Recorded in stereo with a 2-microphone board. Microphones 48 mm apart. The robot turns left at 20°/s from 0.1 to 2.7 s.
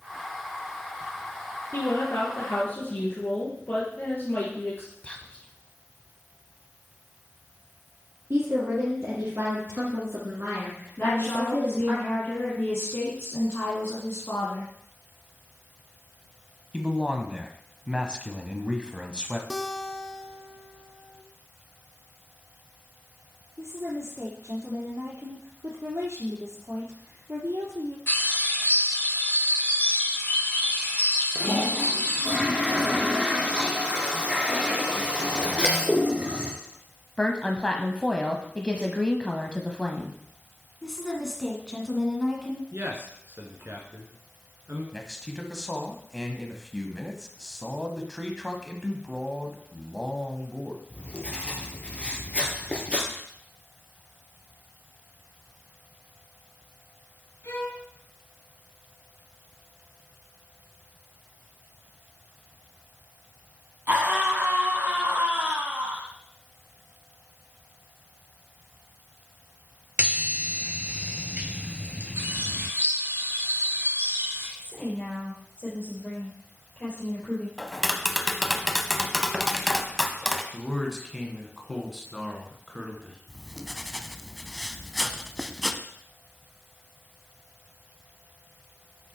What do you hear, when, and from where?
1.7 s a woman speaking: 60° left (ahead or behind), 3.5 m; by 4.9 s 45° left (ahead or behind), 3.5 m
5.0 s whispering: 25° left (ahead or behind), 1.1 m
8.3 s a woman speaking: 55° right (ahead or behind), 3 m
11.0 s a woman speaking: 50° left (ahead or behind), 1.9 m
16.7 s a man speaking: 20° right (ahead or behind), 1.1 m
19.5 s a guitar: 5° left (ahead or behind), 0.9 m
23.6 s a woman speaking: 75° right (ahead or behind), 4 m
28.1 s a bird: 50° left (ahead or behind), 4 m
31.4 s a toilet flushing: 25° right (ahead or behind), 2.5 m
37.2 s a woman speaking: 20° left (ahead or behind), 1.0 m
40.8 s a woman speaking: 5° left (ahead or behind), 2.5 m
42.7 s a man speaking: 55° right (ahead or behind), 2 m
44.9 s a man speaking: 5° left (ahead or behind), 1.2 m
50.9 s writing: 25° left (ahead or behind), 2.5 m
57.4 s a violin: 45° left (ahead or behind), 1.6 m
63.9 s a scream: 40° right (ahead or behind), 1.3 m
70.0 s a chime: 30° right (ahead or behind), 0.6 m
72.2 s a bird: 55° right (ahead or behind), 1.5 m
74.6 s a woman speaking: 35° left (ahead or behind), 4 m
77.6 s tapping: centre (ahead or behind), 0.8 m
80.5 s a man speaking: centre (ahead or behind), 2 m
83.3 s writing: 10° right (ahead or behind), 0.6 m